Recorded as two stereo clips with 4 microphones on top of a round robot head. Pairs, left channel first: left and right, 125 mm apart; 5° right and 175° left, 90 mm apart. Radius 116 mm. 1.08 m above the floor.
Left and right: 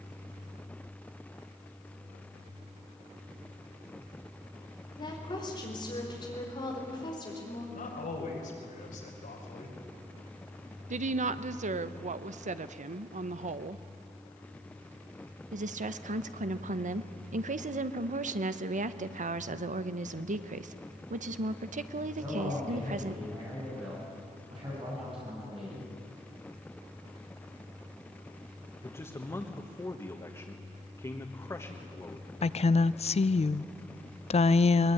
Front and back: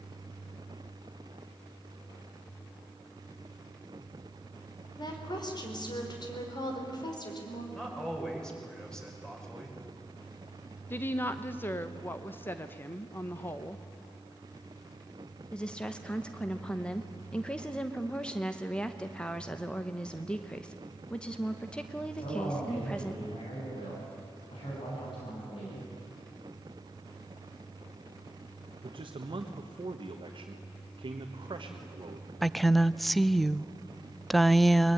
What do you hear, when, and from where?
5.0 s a woman speaking: 30° left, 4.5 m
7.7 s a man speaking: 80° left, 6 m
10.9 s a woman speaking: 70° right, 0.8 m
15.5 s a woman speaking: 85° right, 0.9 m
22.2 s a man speaking: 40° right, 9 m
28.8 s a man speaking: 155° left, 1.4 m
32.4 s a woman speaking: 85° left, 0.6 m